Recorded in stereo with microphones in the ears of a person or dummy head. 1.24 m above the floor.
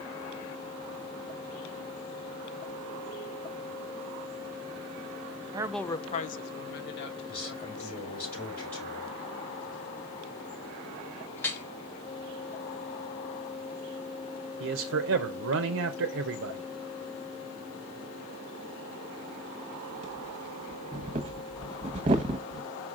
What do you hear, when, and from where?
5.5 s a woman speaking: 25° right (ahead or behind), 0.5 m; by 8.0 s 70° left (ahead or behind), 2.5 m
7.3 s a man speaking: 10° left (ahead or behind), 5 m
11.4 s dripping: 10° left (ahead or behind), 1.6 m
14.6 s a man speaking: 75° right (ahead or behind), 0.6 m
20.0 s breathing: 35° right (ahead or behind), 0.9 m